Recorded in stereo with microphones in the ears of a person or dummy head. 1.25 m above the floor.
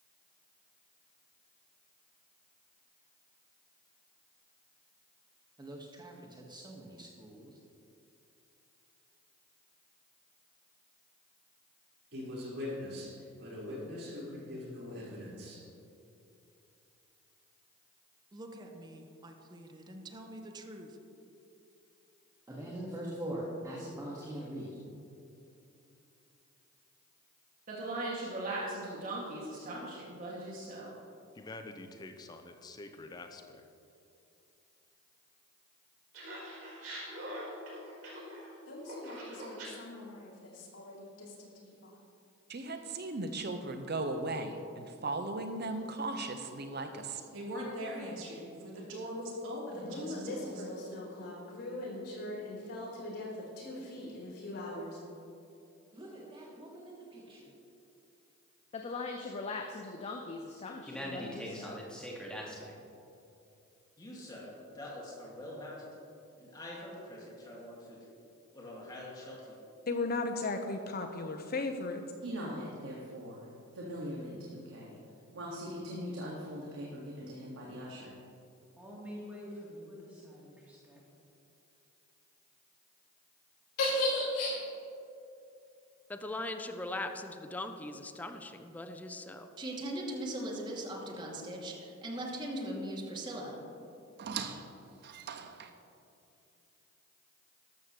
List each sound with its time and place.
5.6 s a man speaking: 25° right (ahead or behind), 1.5 m
12.1 s a man speaking: 75° right (ahead or behind), 4.5 m
18.3 s a woman speaking: 30° right (ahead or behind), 1.2 m
22.5 s a man speaking: 20° right (ahead or behind), 1.7 m
27.7 s a woman speaking: 50° right (ahead or behind), 2 m
31.4 s a man speaking: 20° left (ahead or behind), 0.6 m
36.1 s laughter: 80° right, 4 m
38.7 s a woman speaking: 80° left, 3 m
42.5 s a woman speaking: 55° right (ahead or behind), 0.9 m
47.3 s a woman speaking: 80° right, 3.5 m
49.7 s a woman speaking: 75° left (ahead or behind), 4.5 m
55.9 s a woman speaking: 30° right (ahead or behind), 2.5 m
58.7 s a woman speaking: 35° left (ahead or behind), 0.7 m
60.9 s a man speaking: 5° left (ahead or behind), 1.9 m
64.0 s a man speaking: 25° left (ahead or behind), 2 m
69.9 s a woman speaking: 50° left (ahead or behind), 0.9 m
72.2 s a woman speaking: 85° right, 1.8 m
78.8 s a woman speaking: 5° right (ahead or behind), 3 m
83.8 s a giggle: 70° left (ahead or behind), 3.5 m
86.1 s a woman speaking: 10° left (ahead or behind), 0.6 m
89.6 s a woman speaking: 30° right (ahead or behind), 2.5 m
94.2 s a squeak: 60° right (ahead or behind), 0.8 m